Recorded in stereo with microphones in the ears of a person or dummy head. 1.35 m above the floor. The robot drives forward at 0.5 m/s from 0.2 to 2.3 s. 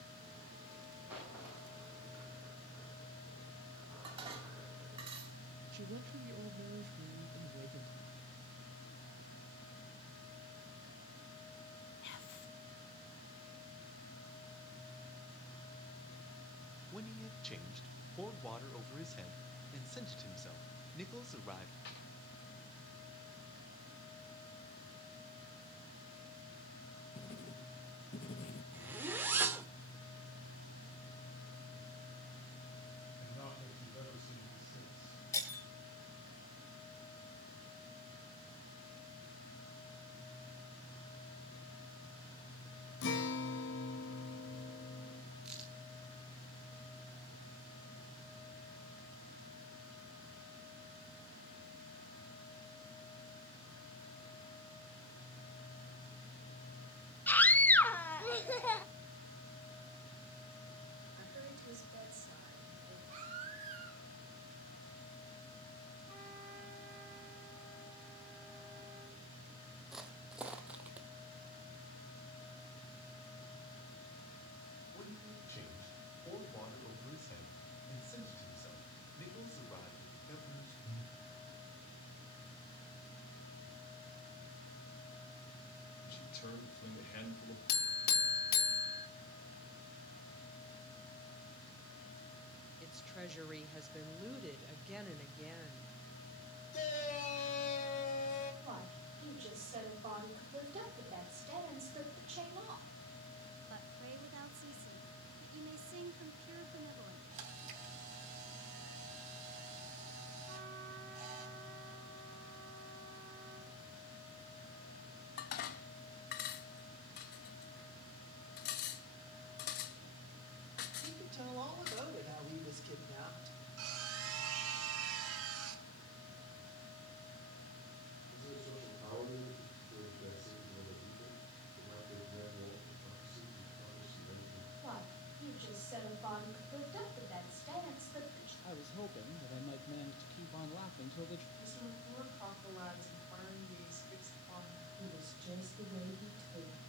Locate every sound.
1.1 s a dropped coin: 5° right (ahead or behind), 10 m
4.0 s dishes clattering: 25° right (ahead or behind), 2.5 m
5.7 s a woman speaking: 55° right (ahead or behind), 0.8 m
12.0 s whispering: 60° left (ahead or behind), 0.8 m
16.9 s a man speaking: 5° left (ahead or behind), 0.8 m
21.9 s a clap: 55° left (ahead or behind), 4.5 m
27.1 s writing: 30° left (ahead or behind), 0.6 m
28.7 s a zipper: 10° right (ahead or behind), 1.3 m
33.2 s a man speaking: 20° left (ahead or behind), 6 m
35.3 s breaking glass: 20° left (ahead or behind), 4 m
43.0 s a guitar: 60° left (ahead or behind), 1.0 m
45.5 s a crack: centre (ahead or behind), 3.5 m
57.3 s a scream: 10° left (ahead or behind), 0.7 m
61.2 s a woman speaking: 50° right (ahead or behind), 5 m
63.1 s a baby crying: 35° right (ahead or behind), 3 m
66.1 s a trumpet: 20° right (ahead or behind), 5 m
69.9 s footsteps: centre (ahead or behind), 2.0 m; by 71.1 s 10° right (ahead or behind), 1.6 m
74.9 s a man speaking: 15° left (ahead or behind), 5.5 m
80.8 s breathing: 35° left (ahead or behind), 5.5 m
86.0 s a man speaking: 55° left (ahead or behind), 5.5 m
87.7 s a buzzer: 55° left (ahead or behind), 1.3 m
92.8 s a woman speaking: centre (ahead or behind), 1.2 m
96.7 s a shout: 40° left (ahead or behind), 3 m
98.6 s a woman speaking: 30° right (ahead or behind), 8 m
103.7 s a woman speaking: 70° right (ahead or behind), 1.2 m
107.3 s a camera shutter: 35° right (ahead or behind), 4 m
110.5 s a trumpet: 55° right (ahead or behind), 2.5 m
115.4 s dishes clattering: 50° left (ahead or behind), 0.8 m
121.0 s a woman speaking: 30° right (ahead or behind), 5.5 m
123.8 s a scream: 80° right, 1.8 m
128.3 s a man speaking: 25° right (ahead or behind), 10 m
134.8 s a woman speaking: 10° right (ahead or behind), 9.5 m
138.6 s a man speaking: 35° left (ahead or behind), 0.9 m
141.6 s a woman speaking: 10° right (ahead or behind), 7.5 m
145.0 s a woman speaking: 25° right (ahead or behind), 5.5 m